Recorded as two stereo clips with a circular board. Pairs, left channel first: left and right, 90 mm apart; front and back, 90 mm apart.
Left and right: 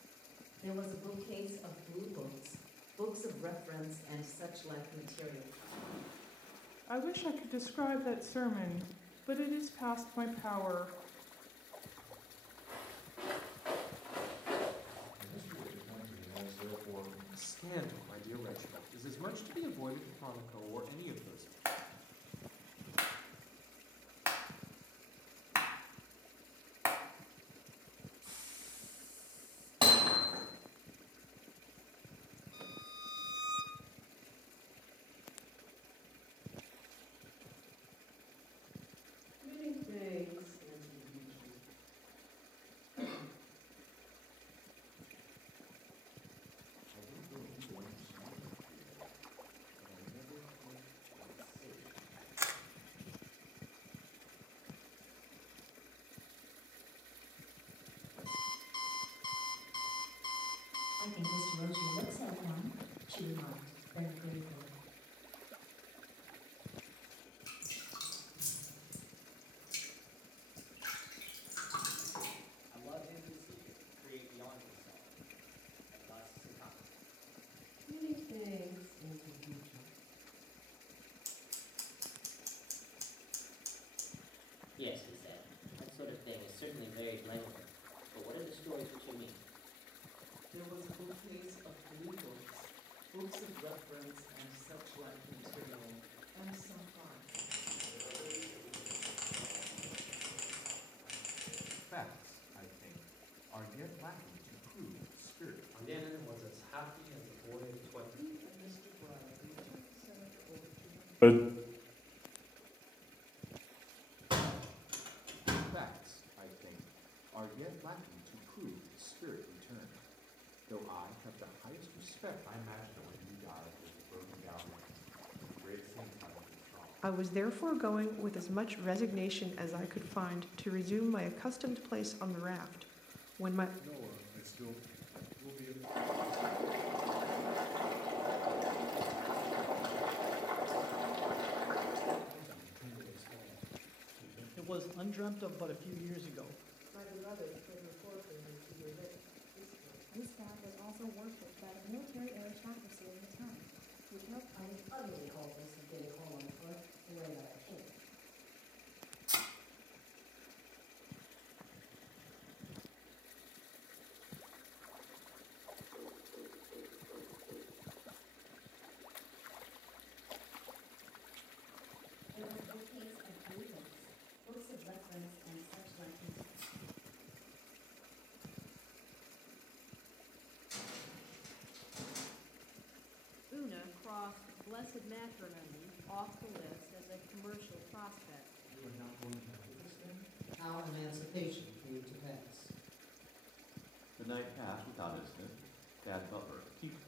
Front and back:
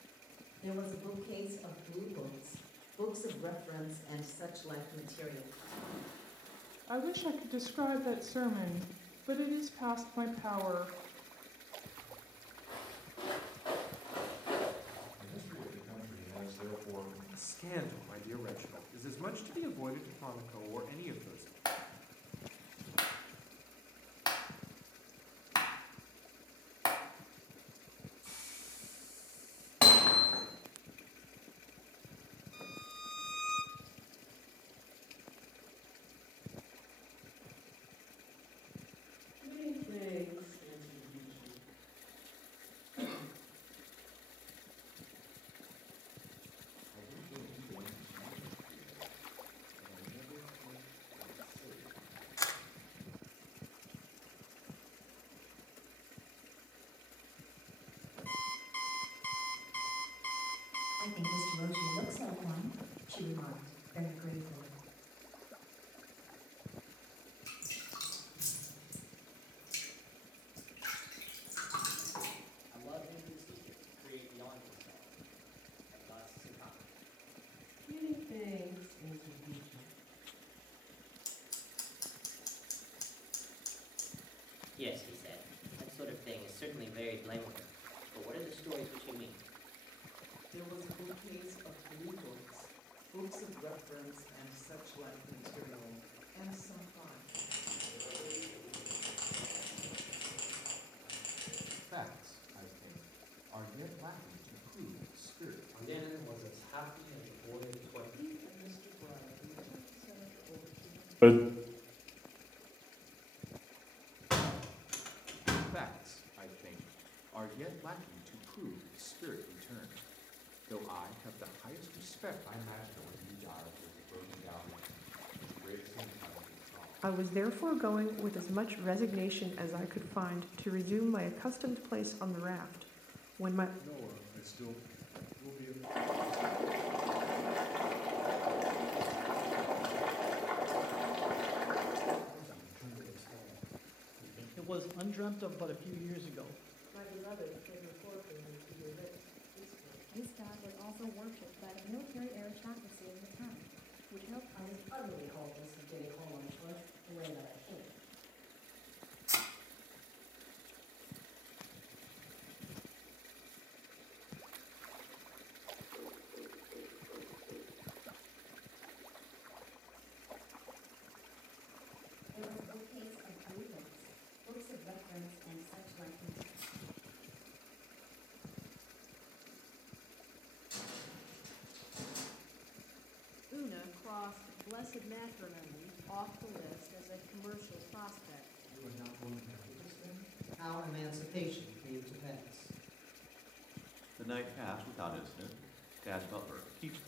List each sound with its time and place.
0.6 s a woman speaking: 25° left, 3 m; by 5.4 s 65° right, 2.5 m
5.5 s a splash: 65° left, 4 m
6.9 s a woman speaking: 145° left, 0.9 m
11.9 s footsteps: 45° right, 2.5 m; by 15.1 s 25° left, 4.5 m
15.2 s a man speaking: 65° left, 3.5 m
17.3 s a man speaking: 60° left, 1.0 m
21.6 s a clap: 30° right, 1.2 m
28.2 s a hiss: 60° right, 2.5 m
29.8 s hammering: 70° right, 2.5 m
32.5 s a violin: 85° right, 0.6 m
39.4 s a woman speaking: straight ahead, 3 m
43.0 s a cough: 45° left, 4 m
46.9 s a man speaking: 5° left, 1.6 m
52.4 s a camera shutter: 40° right, 0.7 m
58.2 s an alarm clock: 70° left, 0.9 m
61.0 s a woman speaking: 60° left, 3 m
67.5 s dripping: 45° left, 2.5 m
72.7 s a man speaking: 35° left, 2.5 m
77.9 s a woman speaking: 65° right, 3.5 m
81.2 s scissors: 40° right, 1.8 m
84.8 s a man speaking: 90° left, 1.5 m
90.5 s a woman speaking: 50° right, 2.5 m
97.3 s a bell: straight ahead, 2.5 m
101.9 s a man speaking: 155° left, 1.4 m
105.7 s a man speaking: 5° right, 2.5 m
108.1 s a woman speaking: 45° right, 1.8 m
111.2 s hammering: 130° left, 0.7 m
114.3 s a door slam: 85° right, 1.7 m
115.7 s a man speaking: 85° right, 0.9 m
122.5 s a man speaking: 35° right, 1.9 m
127.0 s a woman speaking: 175° right, 0.6 m
133.8 s a man speaking: 40° right, 1.0 m
135.8 s boiling: 95° right, 1.8 m
142.3 s a man speaking: 70° right, 2.5 m
144.6 s a man speaking: 40° left, 0.7 m
146.9 s a woman speaking: 30° right, 2.5 m
150.1 s a woman speaking: 65° right, 1.0 m
154.5 s a man speaking: 60° left, 4 m
159.3 s a thud: 125° right, 1.0 m
165.9 s a whoosh: straight ahead, 3 m
172.3 s a woman speaking: 65° left, 4 m
176.6 s a thud: 20° left, 4 m
180.7 s a cupboard door: 5° left, 3.5 m
183.5 s a woman speaking: 30° left, 0.7 m
188.7 s a man speaking: 20° left, 4 m
190.6 s a man speaking: 80° left, 3 m
194.2 s a man speaking: 95° left, 1.2 m